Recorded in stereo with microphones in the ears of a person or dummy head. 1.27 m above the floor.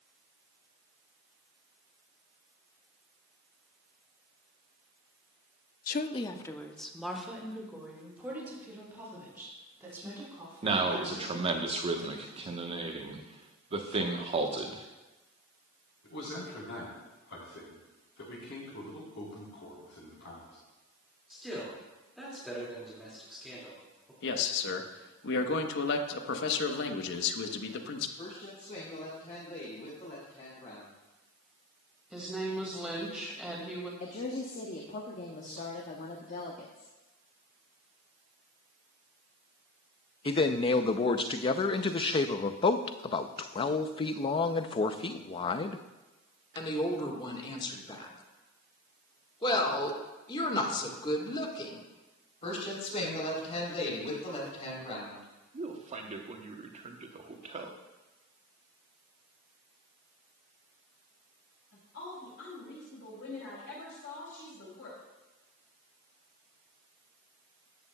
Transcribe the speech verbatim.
Shortly afterwards, Marfa and Grigori reported to Fyodor Pavlovich that Smerdyakov... Now it was a tremendous rhythmic cannonading. The thing halted. It was after that, I think, that we came to a little open court within the palace. Still, that's better than domestic scandal. Yes, sir. We are going to elect a professor of languages who is to be the principal. First, let's swing the left-hand lady with the left-hand round. His name was Lynch, and he was... At Jersey City, a poker game was started by one of the delegates. He then nailed the boards together into the shape of a boat about twelve feet long and four feet wide. And the older one answered back, "Well, you're not so good looking." First, let's swing the left-hand lady with the left-hand round. You'll find it when you return to the hotel. Of all the unreasonable women I ever saw, she's the worst.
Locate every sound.
5.9 s a woman speaking: 40° left (ahead or behind), 0.5 m; by 11.6 s 15° right (ahead or behind), 5.5 m
10.6 s a man speaking: 30° right (ahead or behind), 1.2 m
16.0 s a man speaking: 70° left (ahead or behind), 4 m
21.3 s a man speaking: centre (ahead or behind), 2.5 m
24.2 s a man speaking: 70° left (ahead or behind), 1.0 m
28.2 s a woman speaking: 40° left (ahead or behind), 4 m
32.1 s a woman speaking: centre (ahead or behind), 2 m
34.0 s a woman speaking: 45° left (ahead or behind), 1.0 m
40.2 s a man speaking: 30° left (ahead or behind), 0.5 m
46.5 s a woman speaking: 25° left (ahead or behind), 1.6 m
52.4 s a woman speaking: 35° left (ahead or behind), 3.5 m
55.5 s a man speaking: 35° right (ahead or behind), 0.9 m
61.7 s a woman speaking: 75° left (ahead or behind), 5.5 m